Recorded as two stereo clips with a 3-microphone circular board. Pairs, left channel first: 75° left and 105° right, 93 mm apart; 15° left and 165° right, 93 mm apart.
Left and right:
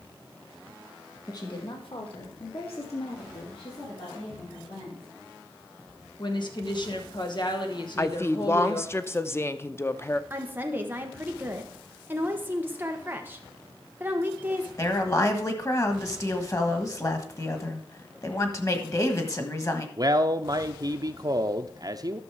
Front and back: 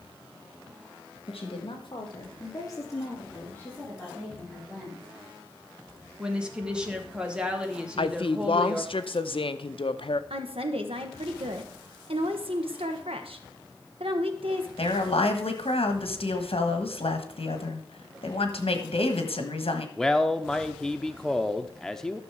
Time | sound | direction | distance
1.3 | a woman speaking | 25° left | 1.9 m
6.2 | a woman speaking | 115° left | 1.4 m
8.0 | a woman speaking | 15° left | 0.6 m
10.3 | a woman speaking | 170° right | 1.2 m
14.8 | a woman speaking | 20° left | 1.4 m
20.0 | a man speaking | 70° right | 0.6 m